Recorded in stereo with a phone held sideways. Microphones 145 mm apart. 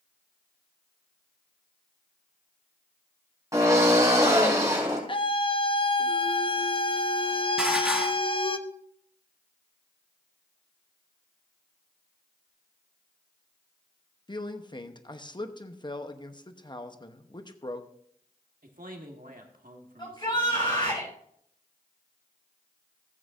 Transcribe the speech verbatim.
Feeling faint, I slipped and fell against the talisman, which broke. A flaming lamp hung from Oh the God!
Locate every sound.
3.5 s a drill: 20° right (ahead or behind), 4 m
5.1 s a scream: 35° left (ahead or behind), 0.8 m
7.6 s dishes clattering: 5° right (ahead or behind), 0.8 m
14.3 s a man speaking: 30° left (ahead or behind), 0.9 m
18.6 s a man speaking: 75° right (ahead or behind), 1.5 m
20.0 s a shout: 35° left (ahead or behind), 7 m